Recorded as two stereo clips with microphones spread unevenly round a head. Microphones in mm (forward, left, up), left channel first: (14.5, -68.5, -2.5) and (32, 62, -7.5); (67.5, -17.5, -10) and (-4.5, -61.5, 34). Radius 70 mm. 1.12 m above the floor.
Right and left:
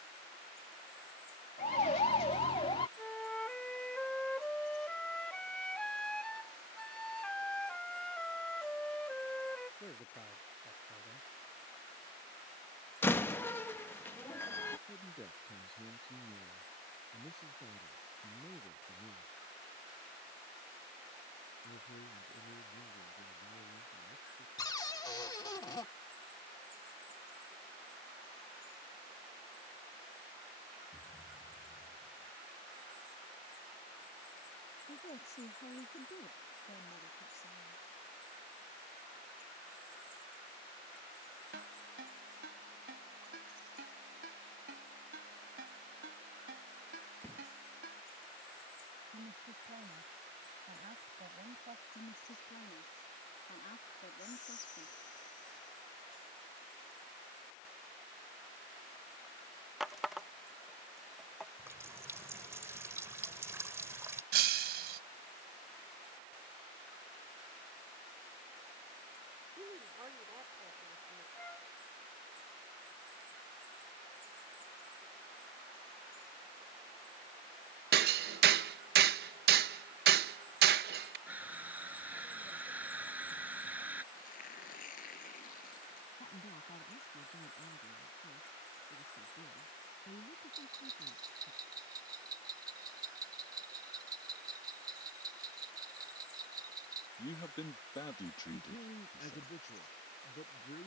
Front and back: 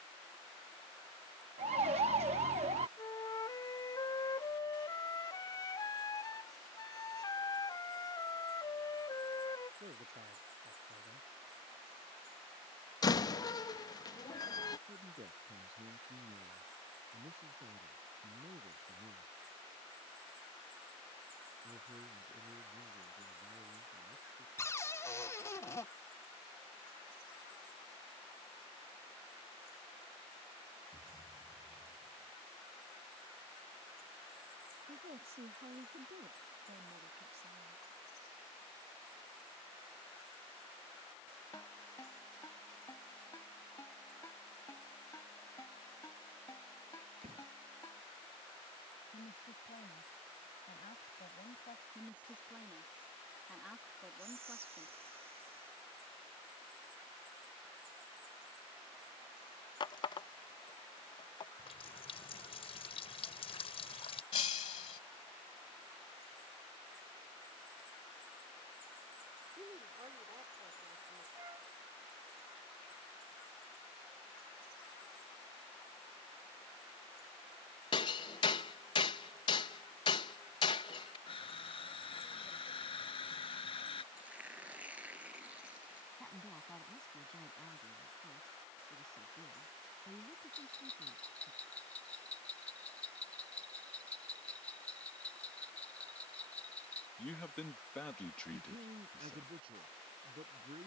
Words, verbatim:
There's the cloud. That's cloud. Sudden death comes home too near, and Missus Daughter, a neighbor to me. Over and over moving in the Valerie and extra. I don't see how we can do it, Grandmother kept saying. Missus Kleiner, and asked but one question. Missus Kleiner, and asked but one question. You needn't argue that point, Marcy. Captain Bill thought it must be a giant alligator at first, it was so big, but he looked at them closely. You have been badly treated, he said. As a butcher, but brave.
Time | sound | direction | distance
1.6 | a siren | 140° right | ?
3.0 | a flute | 15° right | ?
9.8 | a man speaking | 175° right | ?
13.0 | a door slam | 25° right | ?
14.9 | a man speaking | 175° left | ?
21.6 | a man speaking | 95° right | ?
24.6 | a cupboard door | 35° right | ?
30.9 | a thud | 175° left | ?
34.9 | a woman speaking | 150° right | ?
41.5 | a ringtone | 105° left | ?
47.2 | a door slam | 175° right | ?
49.1 | a woman speaking | 45° left | ?
52.0 | a woman speaking | 65° right | ?
54.2 | whispering | 140° right | ?
59.8 | a running tap | 5° right | ?
61.6 | a running tap | 10° left | ?
64.3 | breaking glass | 85° left | ?
69.6 | a woman speaking | 155° left | ?
71.3 | a flute | 170° right | ?
77.9 | hammering | 95° left | ?
81.3 | crushing | 5° left | ?
84.1 | tearing paper | 75° right | ?
86.2 | a woman speaking | 55° right | ?
90.5 | a bell | 40° left | ?
97.2 | a man speaking | 35° right | ?
98.5 | a man speaking | 140° right | ?